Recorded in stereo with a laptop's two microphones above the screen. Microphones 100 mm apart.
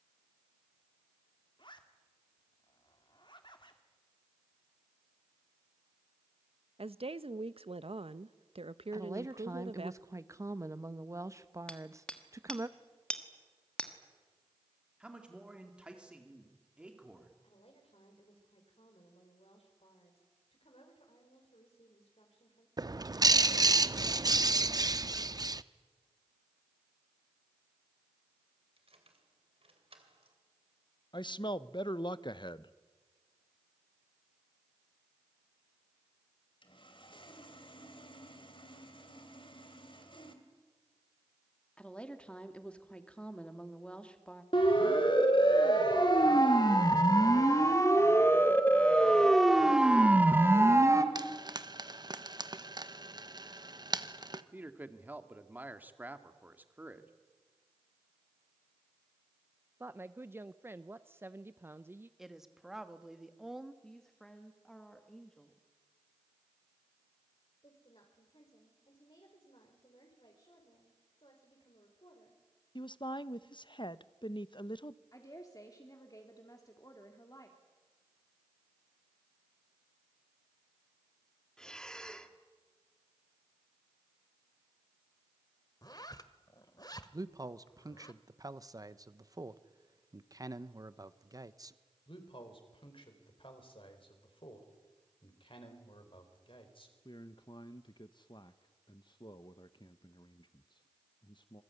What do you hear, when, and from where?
1.6 s a zipper: 50° left (ahead or behind), 2.5 m
6.8 s a woman speaking: 75° right (ahead or behind), 0.7 m
8.9 s a woman speaking: 30° right (ahead or behind), 0.8 m
11.7 s hammering: 10° left (ahead or behind), 1.4 m
15.0 s a man speaking: 10° right (ahead or behind), 2.5 m
17.4 s a woman speaking: 80° left, 4.5 m
22.8 s a bird: 40° right (ahead or behind), 0.6 m
28.8 s keys jangling: 70° right (ahead or behind), 3 m
31.1 s a man speaking: 50° left (ahead or behind), 0.7 m
36.6 s sawing: 55° left (ahead or behind), 2 m
41.8 s a woman speaking: 10° left (ahead or behind), 2.5 m
44.5 s a siren: 60° left (ahead or behind), 4 m; by 51.0 s 35° right (ahead or behind), 1.9 m
51.1 s frying: 45° right (ahead or behind), 1.1 m
54.5 s a man speaking: 20° right (ahead or behind), 2.0 m
59.8 s a woman speaking: 25° right (ahead or behind), 0.7 m
62.2 s a woman speaking: 5° right (ahead or behind), 1.2 m
63.8 s a woman speaking: 5° left (ahead or behind), 1.4 m
67.6 s a woman speaking: 60° left (ahead or behind), 4.5 m
72.8 s a woman speaking: 50° left (ahead or behind), 0.6 m
75.1 s a woman speaking: 35° left (ahead or behind), 2.5 m
81.6 s breathing: 5° left (ahead or behind), 1.2 m
85.8 s a zipper: 40° left (ahead or behind), 1.0 m
87.1 s a man speaking: 35° right (ahead or behind), 1.0 m
92.1 s a man speaking: 60° left (ahead or behind), 4.5 m
97.0 s a man speaking: 50° left (ahead or behind), 0.9 m